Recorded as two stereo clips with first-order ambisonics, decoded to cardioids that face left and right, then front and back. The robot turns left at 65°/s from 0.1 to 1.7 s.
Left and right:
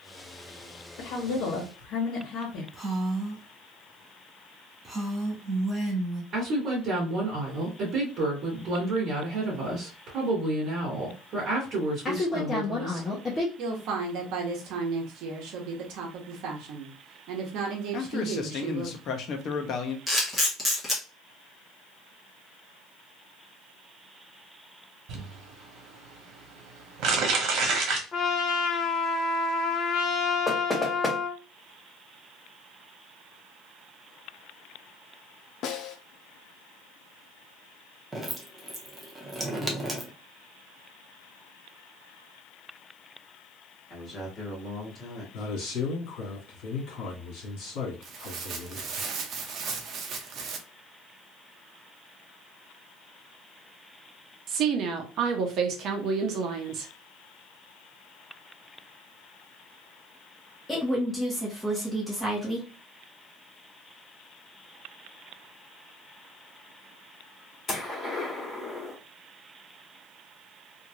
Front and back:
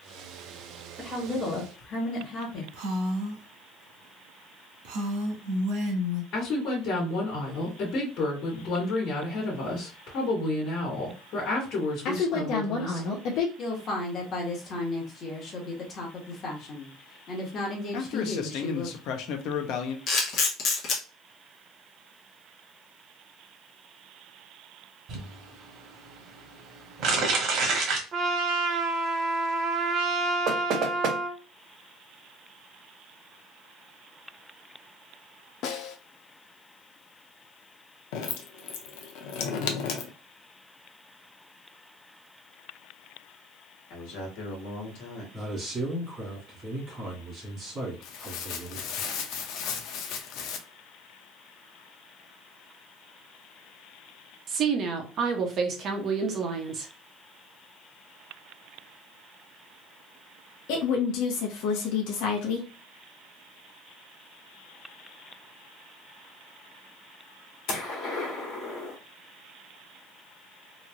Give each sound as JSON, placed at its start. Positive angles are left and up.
{"t": 1.0, "sound": "a woman speaking", "azimuth_deg": 100, "distance_m": 1.2}
{"t": 2.7, "sound": "a woman speaking", "azimuth_deg": -165, "distance_m": 1.6}
{"t": 6.3, "sound": "a woman speaking", "azimuth_deg": -40, "distance_m": 1.3}
{"t": 12.1, "sound": "a woman speaking", "azimuth_deg": 20, "distance_m": 0.7}
{"t": 13.6, "sound": "a woman speaking", "azimuth_deg": -60, "distance_m": 1.1}
{"t": 17.9, "sound": "a man speaking", "azimuth_deg": 40, "distance_m": 0.6}
{"t": 20.1, "sound": "a camera shutter", "azimuth_deg": 10, "distance_m": 1.0}
{"t": 25.1, "sound": "crumpling", "azimuth_deg": -130, "distance_m": 1.0}
{"t": 28.1, "sound": "a trumpet", "azimuth_deg": 135, "distance_m": 0.6}
{"t": 30.5, "sound": "knocking", "azimuth_deg": 165, "distance_m": 0.6}
{"t": 35.6, "sound": "a snare drum", "azimuth_deg": 45, "distance_m": 0.5}
{"t": 38.1, "sound": "dripping", "azimuth_deg": -10, "distance_m": 0.7}
{"t": 43.9, "sound": "a man speaking", "azimuth_deg": 15, "distance_m": 1.6}
{"t": 45.3, "sound": "a man speaking", "azimuth_deg": 115, "distance_m": 1.9}
{"t": 48.0, "sound": "tearing paper", "azimuth_deg": -35, "distance_m": 0.6}
{"t": 54.5, "sound": "a woman speaking", "azimuth_deg": -130, "distance_m": 0.7}
{"t": 60.7, "sound": "a woman speaking", "azimuth_deg": 5, "distance_m": 0.9}
{"t": 67.7, "sound": "a gunshot", "azimuth_deg": 25, "distance_m": 1.4}